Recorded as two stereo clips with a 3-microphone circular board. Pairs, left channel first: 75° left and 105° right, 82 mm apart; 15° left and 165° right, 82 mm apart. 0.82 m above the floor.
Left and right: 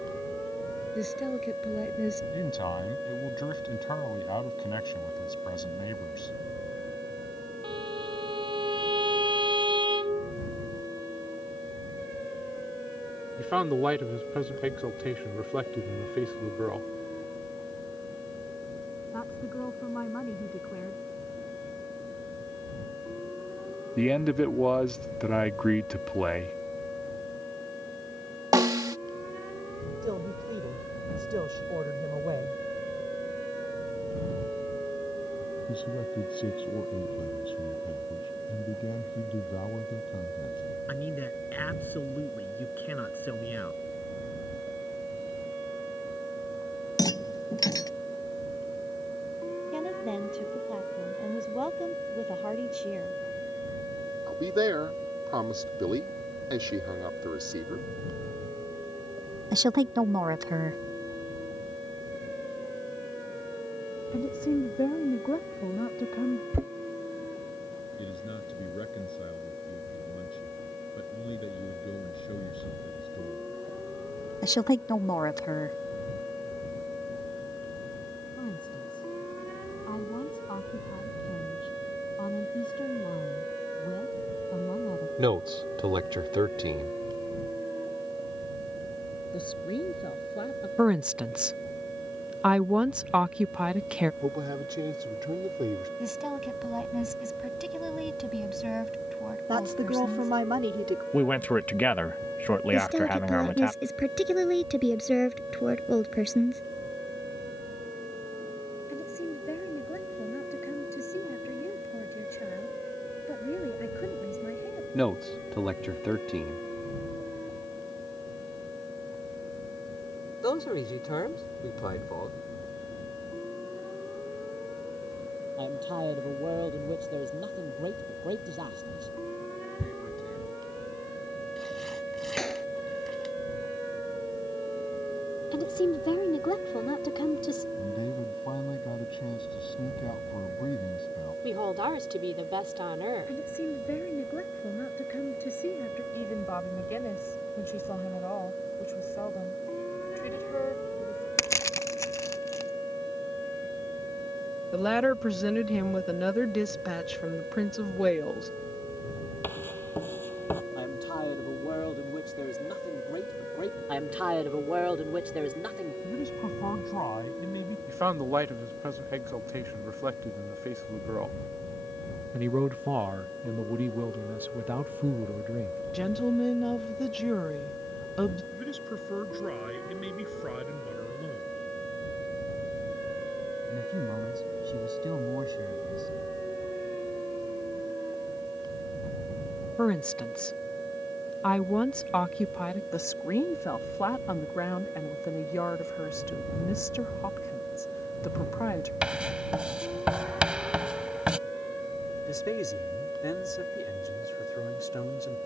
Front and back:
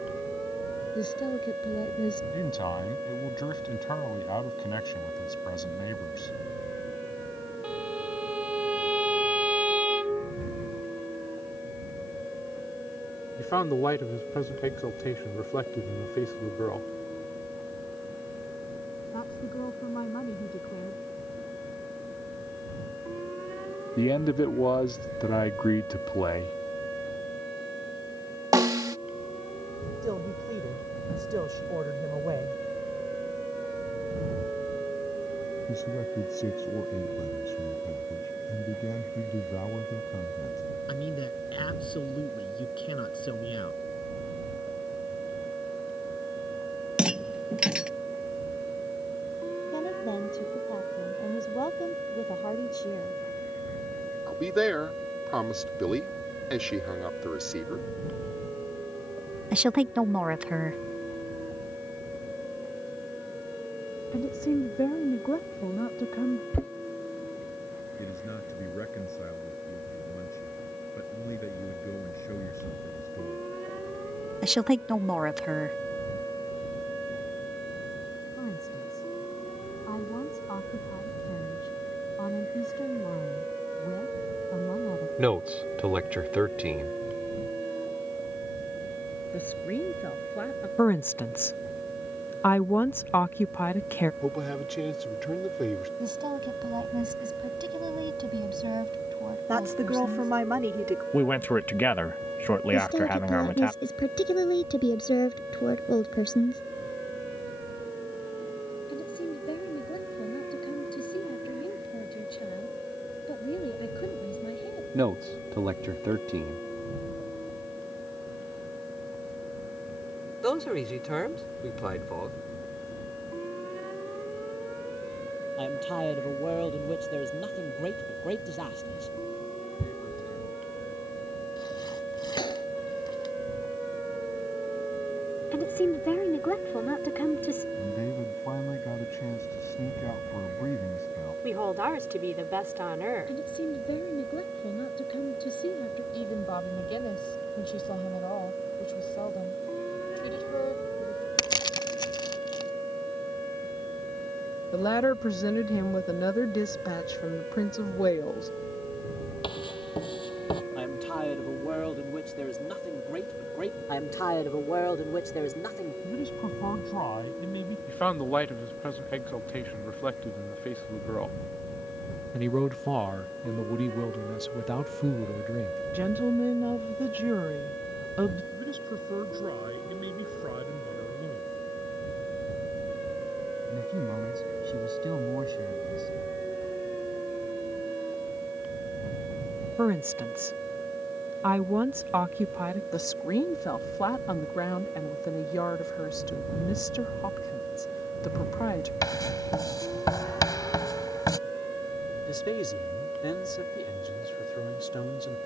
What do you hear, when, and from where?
0.9 s a woman speaking: 15° right
2.3 s a man speaking: 45° left
7.6 s a violin: 90° right
13.4 s a man speaking: 30° right
19.1 s a woman speaking: 5° left
24.0 s a man speaking: 5° right
28.5 s a snare drum: 135° right
30.0 s a man speaking: 130° right
35.7 s a man speaking: 65° left
40.9 s a man speaking: 10° left
47.0 s a rattle: 115° left
49.7 s a woman speaking: 25° right
54.3 s a man speaking: 80° right
59.5 s a woman speaking: 90° right
64.1 s a woman speaking: 50° left
66.5 s knocking: 50° right
68.0 s a man speaking: 70° left
74.4 s a woman speaking: 110° left
78.4 s a woman speaking: 55° left
85.2 s a man speaking: 90° right
89.3 s a woman speaking: 85° left
90.8 s a woman speaking: 30° right
94.2 s a man speaking: 75° right
96.0 s a woman speaking: 170° left
99.5 s a woman speaking: 110° right
101.1 s a man speaking: 35° left
102.7 s a woman speaking: 15° right
108.9 s a woman speaking: 20° left
114.9 s a man speaking: 160° left
120.4 s a man speaking: 100° left
125.6 s a man speaking: 70° right
129.8 s tearing paper: 10° right
132.4 s a clap: 10° right
135.5 s a woman speaking: 80° left
137.8 s a man speaking: 70° left
141.4 s a woman speaking: 105° right
143.3 s a woman speaking: 10° left
146.1 s a woman speaking: 15° left
151.4 s crushing: 30° left
154.7 s a woman speaking: 10° right
159.4 s writing: 10° left
160.8 s a man speaking: 95° left
163.9 s a man speaking: 30° right
166.0 s a man speaking: 35° left
167.9 s a man speaking: 55° right
172.3 s a man speaking: 65° right
175.9 s a woman speaking: 155° left
178.5 s a man speaking: 165° left
183.7 s a man speaking: 135° right
189.8 s a woman speaking: 145° left
192.9 s a woman speaking: 35° left
199.0 s writing: 25° right
202.3 s a man speaking: 35° left